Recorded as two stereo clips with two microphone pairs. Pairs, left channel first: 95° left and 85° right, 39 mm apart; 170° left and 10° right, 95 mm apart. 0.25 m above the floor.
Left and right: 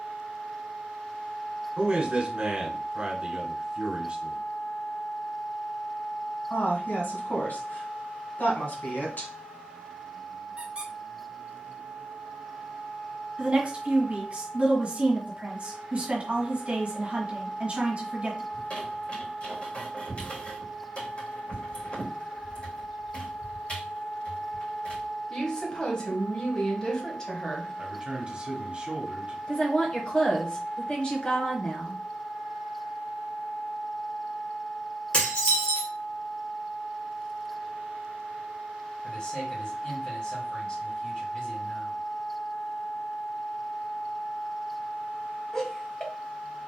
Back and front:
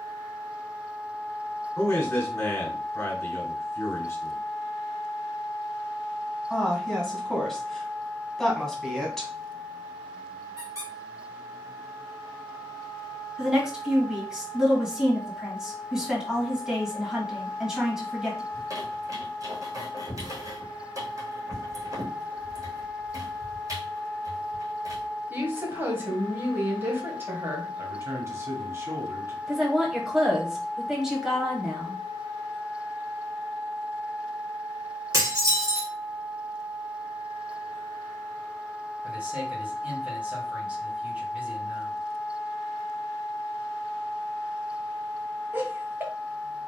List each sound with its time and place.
1.8 s a man speaking: 145° right, 1.5 m
6.5 s a woman speaking: 85° left, 1.6 m
10.6 s a squeak: 40° right, 1.0 m
13.4 s a woman speaking: 90° right, 1.7 m
18.5 s a squeak: 40° left, 2.5 m
25.3 s a woman speaking: 40° left, 1.4 m
27.8 s a man speaking: 40° right, 1.3 m
29.5 s a woman speaking: 75° left, 1.1 m
35.1 s dishes clattering: 40° left, 2.0 m
39.0 s a man speaking: 55° left, 1.8 m
45.5 s laughter: 35° left, 1.0 m